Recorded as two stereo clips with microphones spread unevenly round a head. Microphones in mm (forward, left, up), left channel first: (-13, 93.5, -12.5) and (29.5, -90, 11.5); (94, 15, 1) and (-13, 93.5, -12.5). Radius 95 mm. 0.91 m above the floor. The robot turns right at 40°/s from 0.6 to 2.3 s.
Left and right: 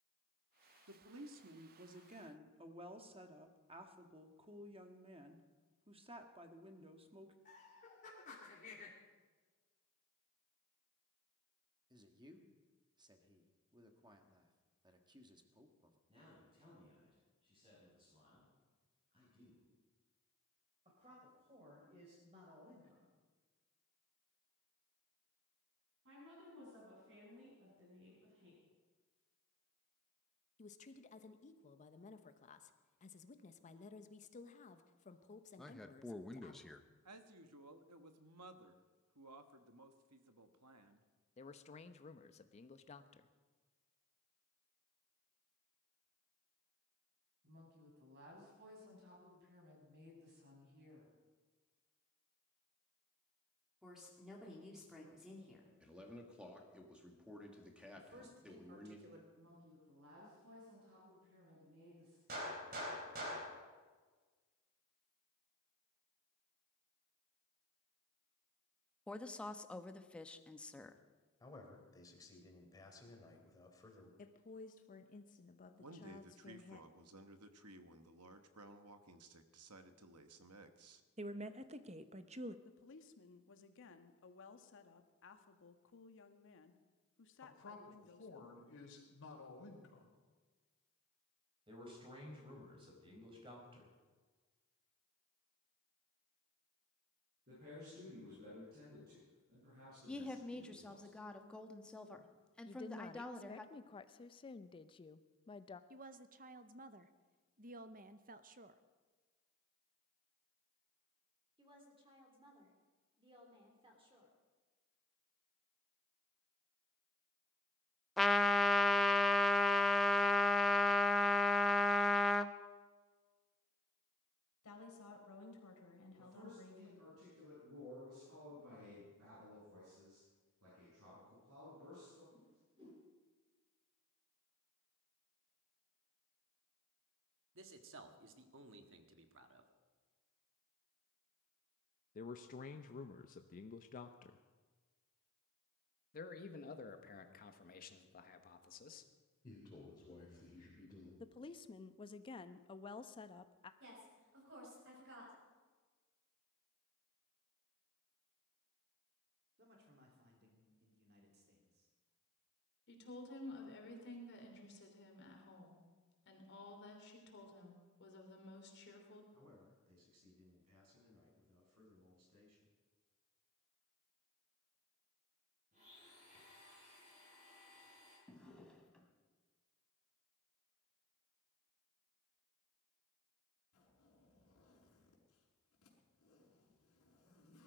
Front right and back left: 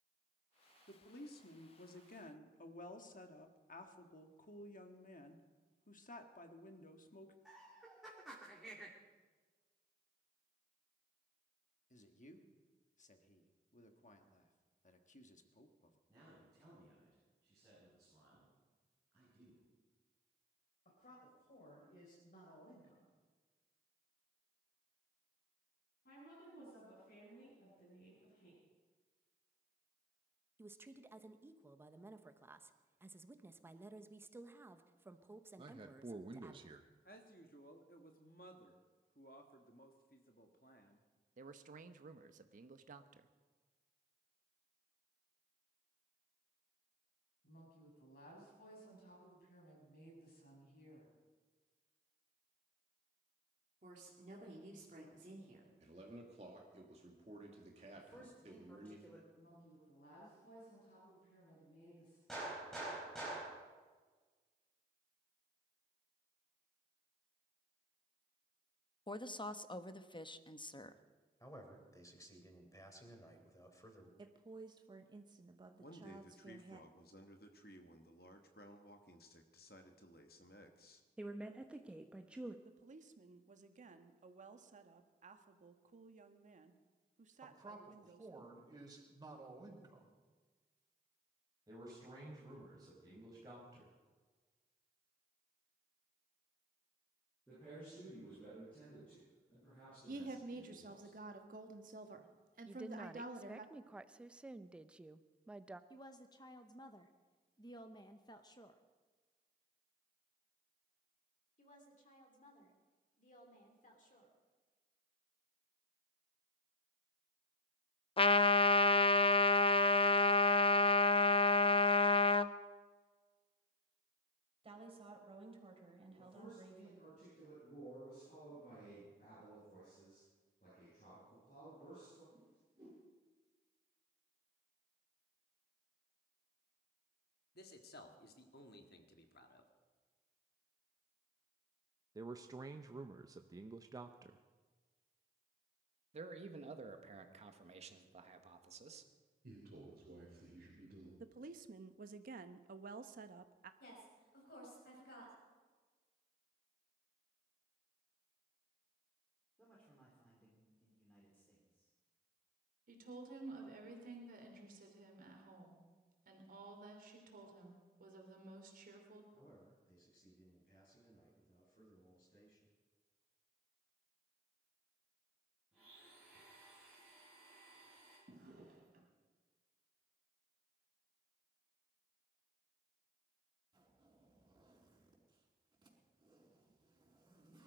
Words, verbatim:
The policeman was again a well-set-up, affable, cool young man who sat by the window smoking. "Is it you?" said he, with a quiet laugh that accuses Pope of... "Now tell me of it," she said with a smile. "I do." "A crop of corn is not all income." "My mother was of a family of the name of Hayne." He was treated as an equal by the men of her class, as is witnessed by letters we still have from popes and I emperors. I had four windows here. As usual, it was Mother who offered the most feasible plan. There were strange rumors of the English doctor. The monkey with the loudest voice on top of the pyramid made the sun hear. Of course, nobody knew Sprite was in here. At eleven o'clock, it was reported to the captain First that we were in... The monkey with the loudest voice on top of the pyramid made the sun. Pour the sauce over the fish and serve. However, they succeeded in passing the night without further... It poised for an instant above the One child's day, the tree frog was under the tree when the large brown walking stick decided to lay some eggs. They were met at the gate by Julie. The policeman was again a well-set-up, affable, cool young man who sat by the window. A crop of corn is not all income. There were strange rumors of the English doctor. The pair's duty was better attended to. Ye have made yourselves a god of gold and silver, and you from the idolater... You did not expect me quite so soon, did you, my duck? She was the child's mother. The old man felt sure. He was the child's mother. The old man felt sure. Sally saw it rowing toward her and held on bravely. The articulate roar was followed by a babble of voices, like a tropical cloud burst from... This itself is the only thing to be proud of. There were strange rumors of the English doctor. There are even other apparent confirmations of the hypothesis. He told his wife that he should be delivered. The policeman was again a well-set-up... A- yes. Of course, I forgot. So much for my finding in the United States. She told him of everything that interested him at home, and all that she told him was of the most cheerful... However, they succeeded in passing the night without further molestation.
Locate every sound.
0.9 s a woman speaking: 70° right, 1.5 m; by 7.3 s 15° right, 1.5 m
7.5 s laughter: 55° left, 2.5 m
11.9 s a man speaking: 5° right, 1.6 m
16.1 s a man speaking: 140° right, 6 m
20.9 s a man speaking: 20° right, 3.5 m
26.1 s a woman speaking: 55° right, 7 m
30.6 s a woman speaking: 85° left, 1.1 m
35.6 s a man speaking: 175° right, 0.7 m
37.0 s a man speaking: 85° right, 1.3 m
41.4 s a man speaking: 155° left, 0.8 m
47.4 s a woman speaking: 40° right, 6 m
53.8 s a woman speaking: 165° right, 2.5 m
55.8 s a man speaking: 165° right, 2 m
58.0 s a man speaking: 120° right, 3 m
59.3 s a woman speaking: 60° right, 8 m
62.3 s a gunshot: 125° right, 4.5 m
69.1 s a woman speaking: 20° left, 0.9 m
71.4 s a man speaking: 30° left, 3.5 m
74.2 s a woman speaking: 110° left, 0.9 m
75.8 s a man speaking: 70° right, 1.2 m
81.2 s a woman speaking: 135° right, 0.8 m
82.7 s a woman speaking: 120° left, 1.4 m
87.4 s a man speaking: 85° left, 4.5 m
91.7 s a man speaking: 145° right, 4.5 m
97.5 s a man speaking: 120° right, 10 m
100.1 s a woman speaking: 175° right, 1.2 m
102.7 s a woman speaking: 75° left, 0.7 m
105.9 s a woman speaking: 90° right, 0.7 m
111.6 s a woman speaking: 10° right, 3.5 m
118.2 s a trumpet: 15° left, 0.6 m
124.6 s a woman speaking: 95° left, 4 m
126.2 s a man speaking: 90° right, 9.5 m
132.3 s a whoosh: 145° right, 9 m
137.6 s a man speaking: 55° right, 1.5 m
142.2 s a man speaking: 95° left, 0.7 m
146.1 s a man speaking: 130° left, 1.4 m
149.4 s a man speaking: 170° left, 3.5 m
151.2 s a woman speaking: 165° left, 0.7 m
153.8 s a woman speaking: 50° right, 6 m
159.6 s a man speaking: 120° right, 3 m
162.9 s a woman speaking: 135° left, 3 m
169.3 s a man speaking: 85° right, 6 m
175.7 s a blender: 130° right, 8.5 m
178.3 s a drawer: 170° right, 2 m
183.7 s a zipper: 85° left, 5 m